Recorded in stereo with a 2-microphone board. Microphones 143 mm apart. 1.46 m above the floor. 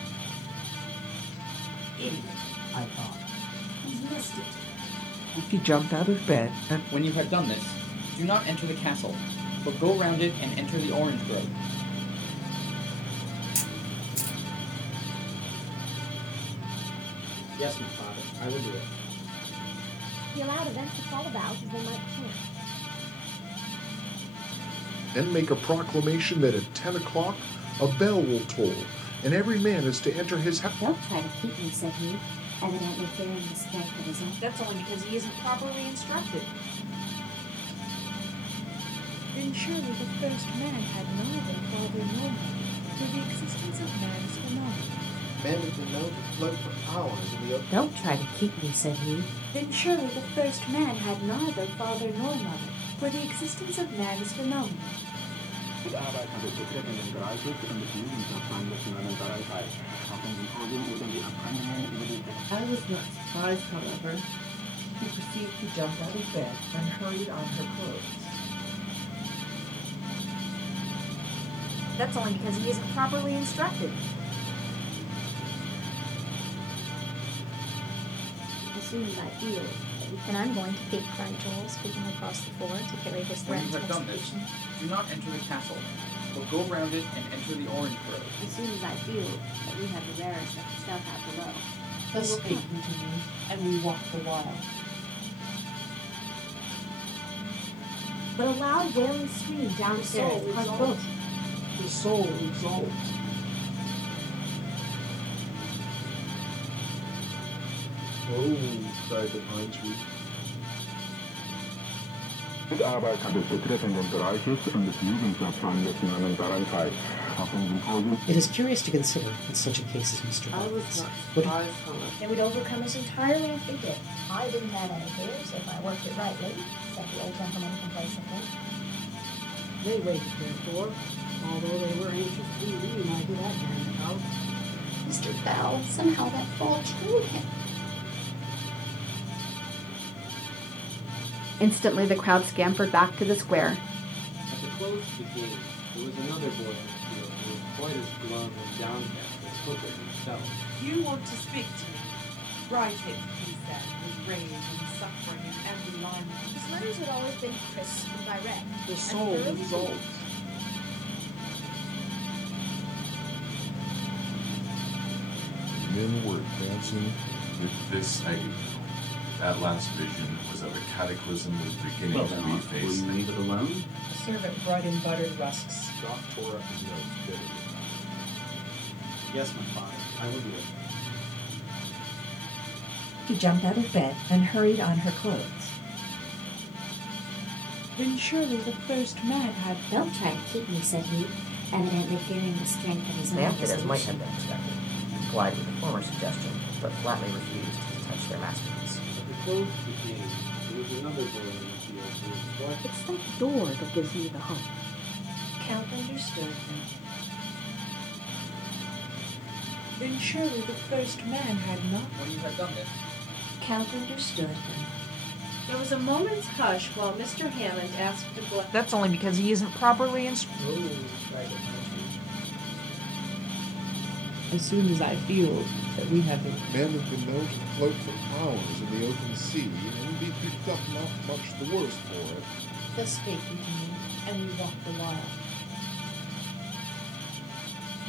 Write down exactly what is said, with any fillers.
Idiot, I thought. He's missed it. He jumped out of bed and... When you have done this, do not enter the castle, but go around it and enter the orange grove. Yes, my father, I will do it. He allowed events to fall about as they might chance. Then make a proclamation that at ten o'clock a bell will toll, and every man is to enter his house. They'll try to keep me, said he, evidently fearing the strength of his own. That's only because he isn't properly instructed. Then surely the first man had neither father nor mother, for the existence of man is phenomenal. Men have been known to float for hours in the open. Don't try to keep me, said he. Then surely the first man had neither father nor mother, for the existence of man is phenomenal. Mit Arbeit an der betreffenden Bereiche und des Jugendverfahren nationalen Bereich auf dem Symposium über die Abhandlungen über die... I was not surprised, however, to perceive she jumped out of bed and hurried on her clothes. That's only because he isn't properly instructed. As soon as I feel, then I'm going to think, cried Joel, speaking across the floor to carry his threat to execution. Do not enter the castle, but go round it and enter the orange grove. As soon as I feel that we have the rarest of the stuff out below. Thus speaking to me, and we walk the while. But a loud wailing scream downstairs caused both. The soul exalts. Oh, cried the pine tree. Mit Arbeit des betreffenden Bereiches und des Jugendverfahren nationalen Bereich auf dem Symposium. It is curious to consider in such a case as Mister Barnes. Would it... It would overcome us entirely if they did. I didn't have any fears if I worked it rightly, said the old gentleman complacently. They waited, therefore, although they were anxious to be reunited at Granite House. Mister Bell, somehow that fall drew him. Instantly, the crowd scampered back to the square. At the close of the game, there was another boy on the field who was quite as glum and downcast as Hooker himself. You want to speak to me? Write it, he said, with rage and suffering in every line. His letters had always been crisp and direct. The soul exalts. Men were advancing with this aid. That last vision was of a cataclysm was beginning well, to be faced. Will you leave it alone? The servant brought in buttered rusks. Doc tore up his nose bitterly. Yes, my father, I will do it. She jumped out of bed and hurried on her clothes. Then surely the first man had... Don't try to keep me, said he, evidently fearing the strength of his own. They acted as might have been expected, complied with the former suggestion, but flatly refused to touch their masterpiece. Close the game. There was another door in the field. What? It's that door that gives me the hope. Count understood them. Then surely the first man had not. When you had done this. Count understood them. There was a moment's hush while Mister Hammond asked to go. That's only because he isn't properly instructed. As soon as I feel that we have been... Men have been known to float for hours in the open sea and be picked up not much the worse for it. Thus spake he to me, and we walked the while.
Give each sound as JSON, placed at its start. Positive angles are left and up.
{"t": 2.0, "sound": "a man speaking", "side_deg": 45, "distance_m": 1.8}
{"t": 5.5, "sound": "a woman speaking", "side_deg": 10, "distance_m": 0.5}
{"t": 6.9, "sound": "a man speaking", "side_deg": 50, "distance_m": 0.7}
{"t": 13.6, "sound": "a camera shutter", "side_deg": -85, "distance_m": 1.4}
{"t": 17.6, "sound": "a man speaking", "side_deg": 55, "distance_m": 0.8}
{"t": 20.4, "sound": "a woman speaking", "side_deg": -50, "distance_m": 0.5}
{"t": 25.1, "sound": "a man speaking", "side_deg": -5, "distance_m": 0.9}
{"t": 30.8, "sound": "a woman speaking", "side_deg": -50, "distance_m": 1.9}
{"t": 34.4, "sound": "a woman speaking", "side_deg": -60, "distance_m": 1.1}
{"t": 39.3, "sound": "a woman speaking", "side_deg": -85, "distance_m": 0.7}
{"t": 45.4, "sound": "a man speaking", "side_deg": -25, "distance_m": 1.5}
{"t": 47.7, "sound": "a woman speaking", "side_deg": 10, "distance_m": 0.8}
{"t": 49.5, "sound": "a woman speaking", "side_deg": 15, "distance_m": 1.5}
{"t": 55.9, "sound": "a man speaking", "side_deg": -15, "distance_m": 0.7}
{"t": 62.5, "sound": "a woman speaking", "side_deg": -50, "distance_m": 1.4}
{"t": 65.6, "sound": "a woman speaking", "side_deg": -20, "distance_m": 2.0}
{"t": 72.0, "sound": "a woman speaking", "side_deg": -15, "distance_m": 0.8}
{"t": 78.7, "sound": "a woman speaking", "side_deg": -50, "distance_m": 2.0}
{"t": 80.3, "sound": "a woman speaking", "side_deg": 0, "distance_m": 0.9}
{"t": 83.5, "sound": "a man speaking", "side_deg": -15, "distance_m": 1.5}
{"t": 88.4, "sound": "a woman speaking", "side_deg": -5, "distance_m": 0.8}
{"t": 92.1, "sound": "a woman speaking", "side_deg": -40, "distance_m": 3.0}
{"t": 98.4, "sound": "a woman speaking", "side_deg": 65, "distance_m": 0.8}
{"t": 100.0, "sound": "a woman speaking", "side_deg": -85, "distance_m": 1.7}
{"t": 101.8, "sound": "a woman speaking", "side_deg": -45, "distance_m": 1.7}
{"t": 108.2, "sound": "a man speaking", "side_deg": -35, "distance_m": 1.9}
{"t": 112.7, "sound": "a man speaking", "side_deg": 25, "distance_m": 0.5}
{"t": 118.3, "sound": "a man speaking", "side_deg": 60, "distance_m": 0.7}
{"t": 120.5, "sound": "a woman speaking", "side_deg": 30, "distance_m": 1.6}
{"t": 122.2, "sound": "a woman speaking", "side_deg": 65, "distance_m": 1.2}
{"t": 124.3, "sound": "a woman speaking", "side_deg": 25, "distance_m": 1.2}
{"t": 129.8, "sound": "a man speaking", "side_deg": -30, "distance_m": 0.9}
{"t": 135.1, "sound": "a woman speaking", "side_deg": -75, "distance_m": 1.5}
{"t": 141.6, "sound": "a woman speaking", "side_deg": -10, "distance_m": 0.7}
{"t": 144.5, "sound": "a man speaking", "side_deg": 40, "distance_m": 1.3}
{"t": 150.6, "sound": "a woman speaking", "side_deg": -85, "distance_m": 2.0}
{"t": 156.6, "sound": "a woman speaking", "side_deg": -80, "distance_m": 0.7}
{"t": 158.9, "sound": "a woman speaking", "side_deg": -45, "distance_m": 0.7}
{"t": 165.7, "sound": "a man speaking", "side_deg": 45, "distance_m": 0.6}
{"t": 167.8, "sound": "a man speaking", "side_deg": -20, "distance_m": 2.0}
{"t": 172.1, "sound": "a man speaking", "side_deg": -45, "distance_m": 2.0}
{"t": 174.1, "sound": "a woman speaking", "side_deg": -80, "distance_m": 2.0}
{"t": 176.0, "sound": "a man speaking", "side_deg": -40, "distance_m": 0.9}
{"t": 179.3, "sound": "a man speaking", "side_deg": -55, "distance_m": 1.8}
{"t": 183.3, "sound": "a woman speaking", "side_deg": 50, "distance_m": 1.0}
{"t": 188.0, "sound": "a woman speaking", "side_deg": 45, "distance_m": 1.0}
{"t": 189.9, "sound": "a woman speaking", "side_deg": -60, "distance_m": 1.4}
{"t": 193.3, "sound": "a man speaking", "side_deg": -15, "distance_m": 0.9}
{"t": 199.2, "sound": "a man speaking", "side_deg": -40, "distance_m": 1.5}
{"t": 202.8, "sound": "a woman speaking", "side_deg": 5, "distance_m": 0.7}
{"t": 205.5, "sound": "a woman speaking", "side_deg": -80, "distance_m": 1.5}
{"t": 210.0, "sound": "a woman speaking", "side_deg": -75, "distance_m": 1.5}
{"t": 212.2, "sound": "a man speaking", "side_deg": -40, "distance_m": 2.5}
{"t": 213.5, "sound": "a woman speaking", "side_deg": -35, "distance_m": 2.5}
{"t": 215.7, "sound": "a woman speaking", "side_deg": -75, "distance_m": 1.8}
{"t": 218.7, "sound": "a woman speaking", "side_deg": 5, "distance_m": 0.6}
{"t": 220.6, "sound": "a man speaking", "side_deg": -75, "distance_m": 2.5}
{"t": 224.5, "sound": "a woman speaking", "side_deg": -60, "distance_m": 0.6}
{"t": 226.7, "sound": "a man speaking", "side_deg": -80, "distance_m": 0.7}
{"t": 233.0, "sound": "a woman speaking", "side_deg": 55, "distance_m": 1.2}